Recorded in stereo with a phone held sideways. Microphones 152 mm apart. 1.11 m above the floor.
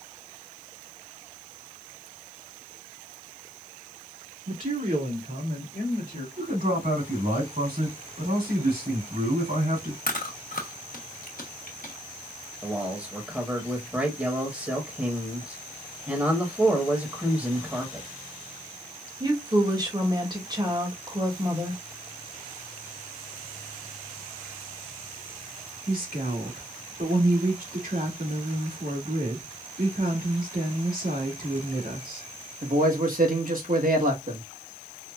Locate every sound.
4.5 s a man speaking: 60° right (ahead or behind), 1.7 m; by 6.3 s 80° right, 2.5 m
6.4 s a man speaking: 85° right, 3 m
10.1 s chewing: 65° left (ahead or behind), 1.0 m
12.6 s a man speaking: 15° right (ahead or behind), 1.1 m
19.2 s a woman speaking: 30° right (ahead or behind), 1.3 m
25.9 s a woman speaking: 70° right (ahead or behind), 1.7 m
32.6 s a man speaking: 65° right (ahead or behind), 1.2 m